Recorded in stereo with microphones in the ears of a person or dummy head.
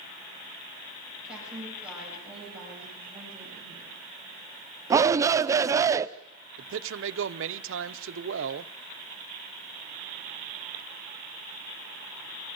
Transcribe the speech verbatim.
Captain replied only by wondering. The pitcher may go many times to the well,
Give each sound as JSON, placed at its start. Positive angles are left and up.
{"t": 1.2, "sound": "a woman speaking", "side_deg": -5, "distance_m": 9.0}
{"t": 4.9, "sound": "a shout", "side_deg": -20, "distance_m": 0.6}
{"t": 6.6, "sound": "a man speaking", "side_deg": -80, "distance_m": 0.8}